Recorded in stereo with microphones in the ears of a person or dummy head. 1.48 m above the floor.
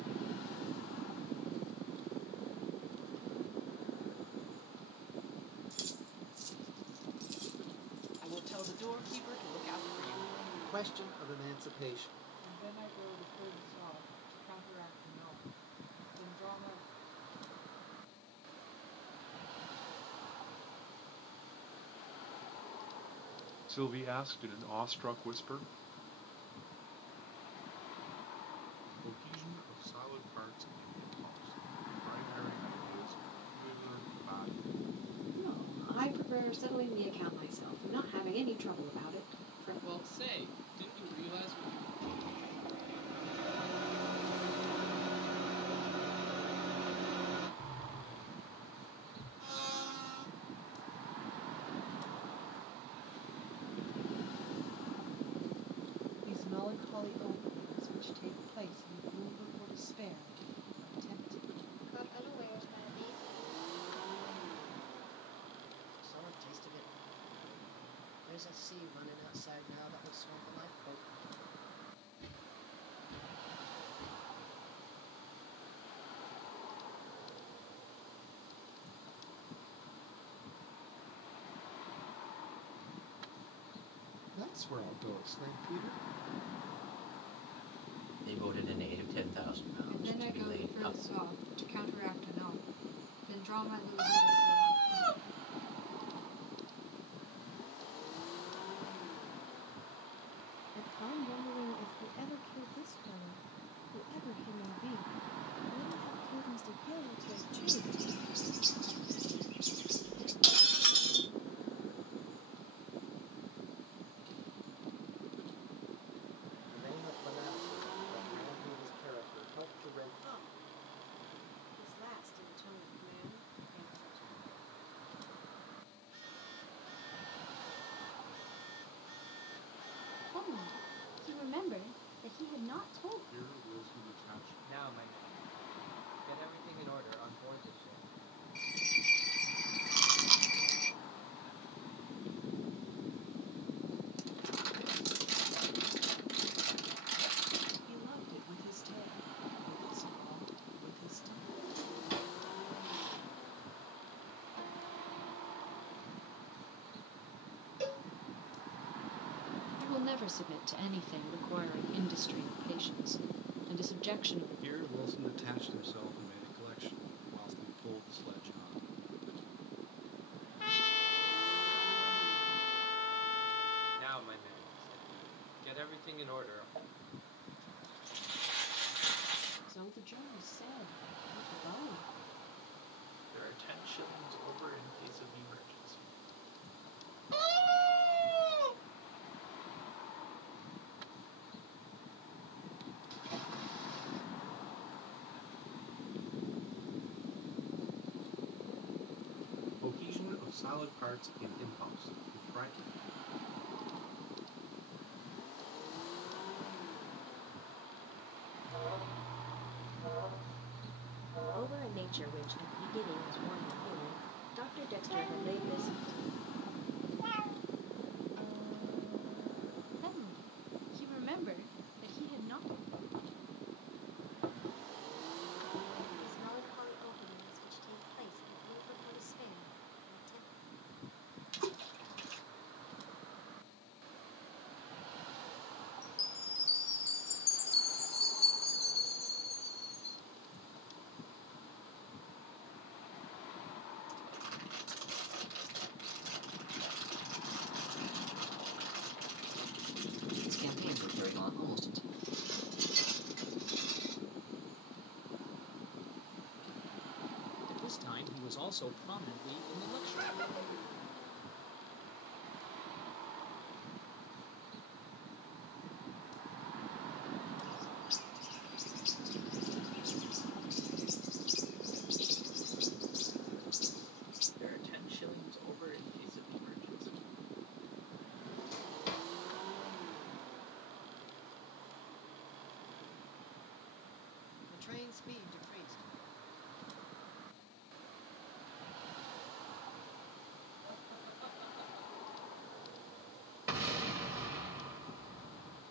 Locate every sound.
5.7 s keys jangling: 75° right (ahead or behind), 1.4 m; by 9.2 s 25° left (ahead or behind), 1.2 m
8.2 s a woman speaking: 5° left (ahead or behind), 1.1 m
10.6 s a man speaking: 20° right (ahead or behind), 0.7 m
12.4 s a woman speaking: 65° right (ahead or behind), 1.0 m
23.7 s a man speaking: 5° right (ahead or behind), 0.6 m
29.0 s a man speaking: 75° right (ahead or behind), 1.0 m
35.4 s a woman speaking: 75° right (ahead or behind), 1.7 m
39.8 s a man speaking: 50° right (ahead or behind), 1.6 m
42.0 s a microwave: 30° right (ahead or behind), 0.7 m
47.6 s an explosion: 55° left (ahead or behind), 0.5 m
49.4 s a blender: 55° right (ahead or behind), 1.8 m
56.2 s a woman speaking: 20° right (ahead or behind), 1.5 m
61.9 s a woman speaking: 30° left (ahead or behind), 1.6 m
66.0 s a man speaking: 40° right (ahead or behind), 1.2 m
72.2 s a thud: 55° right (ahead or behind), 2.5 m
84.3 s a man speaking: 55° right (ahead or behind), 0.7 m
88.2 s a man speaking: 60° right (ahead or behind), 2.5 m
89.9 s a woman speaking: 50° right (ahead or behind), 2.5 m
94.0 s a scream: 75° right (ahead or behind), 2 m
100.8 s a woman speaking: 35° left (ahead or behind), 0.5 m
107.2 s a bird: 70° right (ahead or behind), 2 m
110.4 s breaking glass: 45° right (ahead or behind), 2 m
116.7 s a man speaking: 50° right (ahead or behind), 1.0 m
120.2 s a woman speaking: 60° right (ahead or behind), 1.9 m
126.0 s a phone buzzing: 55° right (ahead or behind), 1.6 m
130.3 s a woman speaking: 15° right (ahead or behind), 0.7 m
133.3 s a man speaking: 80° right, 1.7 m
134.7 s a man speaking: 60° right (ahead or behind), 0.6 m
138.6 s a bell: 5° left (ahead or behind), 1.3 m
139.9 s chewing: 65° right (ahead or behind), 0.8 m
144.2 s crumpling: 70° right (ahead or behind), 2.5 m
147.9 s a woman speaking: 70° right (ahead or behind), 1.4 m
151.4 s a drawer: 55° right (ahead or behind), 2 m
152.8 s a rattle: 10° right (ahead or behind), 0.5 m
154.6 s a guitar: 65° right (ahead or behind), 2.5 m
157.8 s a cowbell: 40° right (ahead or behind), 0.7 m
159.8 s a woman speaking: 40° right (ahead or behind), 0.6 m
164.6 s a man speaking: 40° right (ahead or behind), 0.6 m
170.6 s a trumpet: 40° left (ahead or behind), 0.6 m
173.9 s a man speaking: 20° right (ahead or behind), 1.2 m
176.8 s crumpling: 40° right (ahead or behind), 0.9 m
179.7 s a woman speaking: 45° left (ahead or behind), 0.7 m
183.3 s a man speaking: 85° right, 1.8 m
187.3 s a scream: 85° right, 2.5 m
193.1 s a splash: 60° right (ahead or behind), 1.9 m
199.8 s a man speaking: 75° right (ahead or behind), 2.5 m
208.7 s an alarm: 65° right (ahead or behind), 1.8 m
211.6 s a woman speaking: 10° right (ahead or behind), 1.3 m
215.1 s a cat meowing: 35° right (ahead or behind), 1.0 m
218.4 s a guitar: 55° right (ahead or behind), 1.5 m
220.0 s a woman speaking: 60° right (ahead or behind), 0.6 m
222.7 s knocking: 50° right (ahead or behind), 0.7 m
226.2 s a woman speaking: 70° left (ahead or behind), 0.7 m
231.5 s a splash: 75° right (ahead or behind), 1.5 m
236.0 s a chime: 30° left (ahead or behind), 0.6 m
244.1 s crumpling: 55° right (ahead or behind), 2.0 m
250.5 s a man speaking: 70° right (ahead or behind), 2 m
252.1 s dishes clattering: 80° right, 2.5 m
257.7 s a man speaking: 25° left (ahead or behind), 0.7 m
260.0 s laughter: 55° right (ahead or behind), 2.5 m
267.6 s a bird: 45° left (ahead or behind), 0.8 m
274.6 s a man speaking: 70° right (ahead or behind), 2 m
278.4 s a drawer: 45° left (ahead or behind), 1.3 m
284.7 s a man speaking: 45° left (ahead or behind), 0.6 m
290.8 s laughter: 55° right (ahead or behind), 2.5 m
293.7 s an explosion: 15° right (ahead or behind), 1.5 m